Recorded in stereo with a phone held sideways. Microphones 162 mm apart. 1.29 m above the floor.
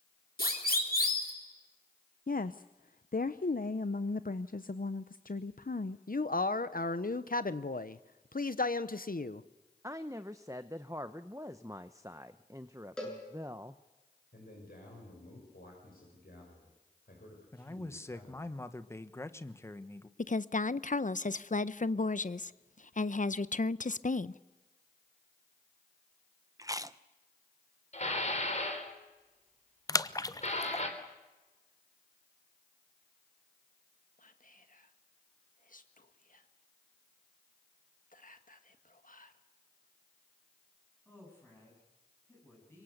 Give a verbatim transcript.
Yes, there he lay among the branches of one of the sturdy pines. You are our new cabin boy. Pleased I am to see you. I never said that Harvard was my side, interrupted Belle. And then down in the remote blackness of the gallery, I heard a... When I was sick, my mother bade Gretchen carry me... Because Don Carlos has fled from Bourges and has returned to Spain.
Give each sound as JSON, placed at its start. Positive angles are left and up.
{"t": 0.4, "sound": "a siren", "side_deg": 65, "distance_m": 3.5}
{"t": 2.3, "sound": "a woman speaking", "side_deg": 60, "distance_m": 0.7}
{"t": 6.1, "sound": "a man speaking", "side_deg": 60, "distance_m": 1.0}
{"t": 9.8, "sound": "a woman speaking", "side_deg": -20, "distance_m": 0.7}
{"t": 13.0, "sound": "a cowbell", "side_deg": 5, "distance_m": 7.5}
{"t": 14.3, "sound": "a man speaking", "side_deg": 70, "distance_m": 6.5}
{"t": 17.5, "sound": "a man speaking", "side_deg": 15, "distance_m": 1.1}
{"t": 20.2, "sound": "a woman speaking", "side_deg": 50, "distance_m": 0.6}
{"t": 26.6, "sound": "chewing", "side_deg": -20, "distance_m": 0.6}
{"t": 27.9, "sound": "dishes clattering", "side_deg": 45, "distance_m": 3.5}
{"t": 29.9, "sound": "a splash", "side_deg": 20, "distance_m": 0.6}
{"t": 34.2, "sound": "whispering", "side_deg": 55, "distance_m": 1.8}
{"t": 41.0, "sound": "a man speaking", "side_deg": 15, "distance_m": 10.0}